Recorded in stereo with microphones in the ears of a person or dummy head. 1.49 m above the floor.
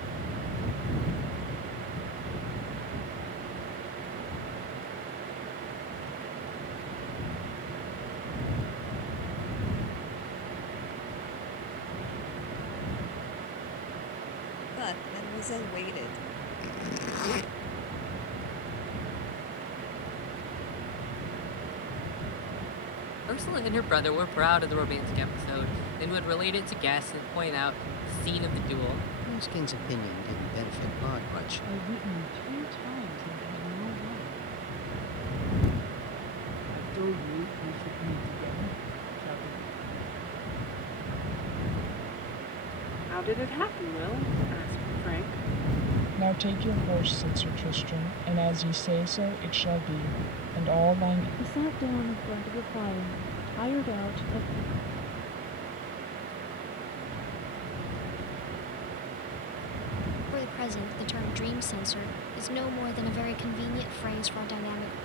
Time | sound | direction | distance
14.8 | a woman speaking | 35° left (ahead or behind) | ?
16.6 | a zipper | 50° left (ahead or behind) | ?
23.3 | a man speaking | 75° left (ahead or behind) | ?
29.3 | a man speaking | 75° left (ahead or behind) | ?
31.7 | a woman speaking | 30° right (ahead or behind) | ?
36.7 | a woman speaking | 55° right (ahead or behind) | ?
43.1 | a woman speaking | 15° left (ahead or behind) | ?
46.2 | a woman speaking | 40° right (ahead or behind) | ?
51.4 | a woman speaking | 30° left (ahead or behind) | ?
60.3 | a woman speaking | 60° left (ahead or behind) | ?